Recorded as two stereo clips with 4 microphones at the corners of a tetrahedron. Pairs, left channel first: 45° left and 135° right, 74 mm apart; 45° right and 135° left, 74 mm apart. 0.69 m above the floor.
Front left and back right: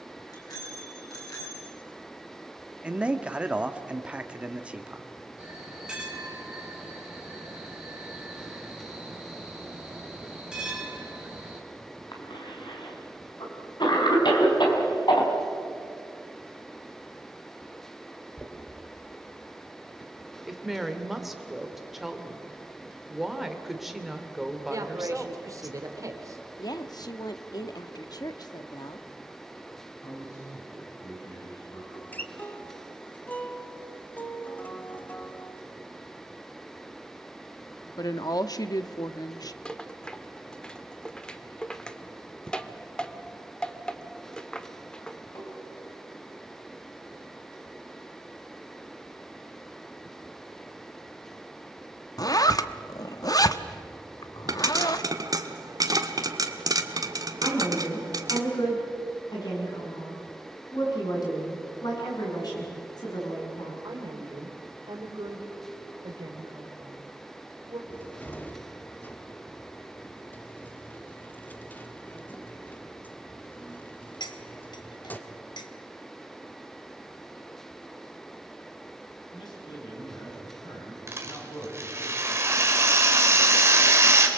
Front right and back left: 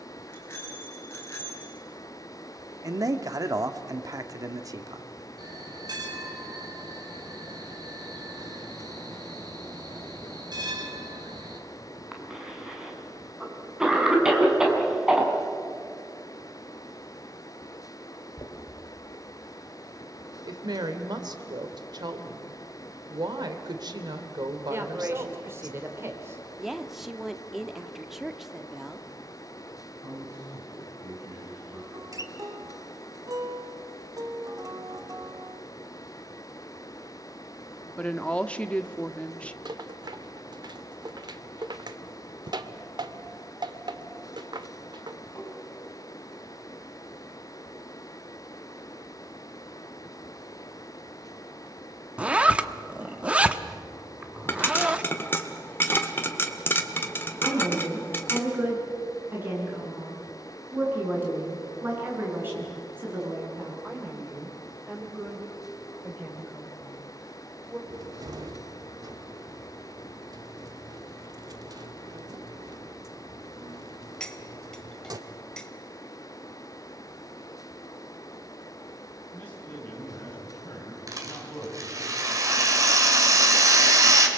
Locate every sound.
0.3 s a bicycle bell: 10° left, 7.5 m
2.8 s a man speaking: 155° left, 1.3 m
5.4 s a bell: 145° left, 3.5 m
12.1 s a cough: 55° left, 5.5 m
18.4 s knocking: 25° right, 3 m
20.4 s a woman speaking: 140° left, 2 m
24.7 s a man speaking: 175° right, 2.5 m
26.6 s a woman speaking: 50° left, 1.1 m
30.0 s a man speaking: 85° left, 5.5 m
31.9 s a guitar: 110° left, 1.5 m
38.0 s a woman speaking: 25° left, 0.9 m
39.6 s a rattle: 125° left, 1.1 m
45.4 s tapping: straight ahead, 5 m
52.2 s a zipper: 65° left, 0.9 m
54.5 s a pop: 105° right, 1.4 m
57.4 s a woman speaking: 75° left, 8 m
63.8 s a woman speaking: 145° right, 3 m
67.9 s a cupboard door: 110° left, 1.2 m
74.2 s cutlery clinking: 35° left, 1.3 m
79.3 s a man speaking: 25° left, 6 m
81.1 s a rattle: 170° left, 3 m